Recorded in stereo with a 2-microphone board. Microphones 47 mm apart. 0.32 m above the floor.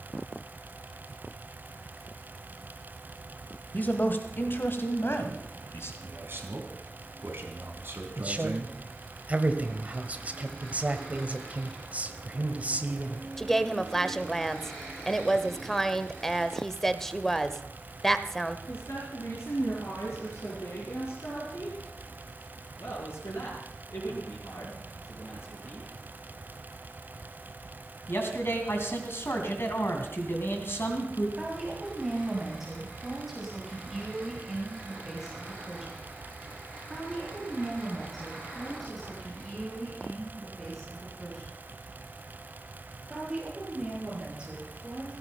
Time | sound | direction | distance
3.7 | a man speaking | 35° left (ahead or behind) | 1.4 m
6.0 | a man speaking | 55° right (ahead or behind) | 3.5 m
8.2 | a man speaking | 35° right (ahead or behind) | 1.3 m
13.4 | a woman speaking | 5° left (ahead or behind) | 0.9 m
18.7 | a woman speaking | 75° left (ahead or behind) | 4.5 m
22.8 | a man speaking | 70° left (ahead or behind) | 5.5 m
28.1 | a man speaking | 55° left (ahead or behind) | 3 m
31.4 | a woman speaking | 10° right (ahead or behind) | 2.5 m
36.9 | a woman speaking | centre (ahead or behind) | 4.5 m
43.1 | a woman speaking | 25° right (ahead or behind) | 8 m